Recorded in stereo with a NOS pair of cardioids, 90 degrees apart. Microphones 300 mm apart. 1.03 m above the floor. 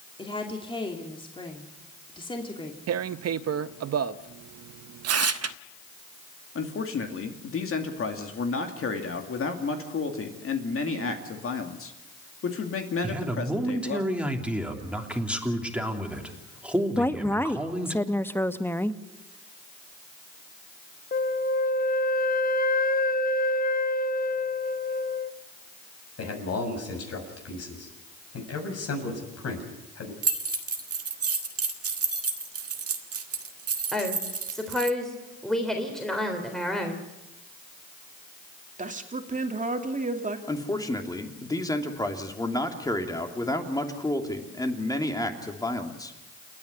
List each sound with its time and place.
0.2 s a woman speaking: 15° left, 2.5 m
2.9 s tearing paper: 60° right, 0.5 m
6.5 s a man speaking: 50° left, 2.5 m
13.0 s a man speaking: 5° right, 3 m
17.0 s a woman speaking: 5° left, 0.9 m
21.1 s a flute: 30° left, 0.8 m
26.2 s a man speaking: 55° left, 7 m
30.2 s keys jangling: 50° right, 1.9 m
33.9 s a woman speaking: straight ahead, 3.5 m
38.8 s a woman speaking: 25° right, 2.5 m
40.5 s a man speaking: 10° left, 3 m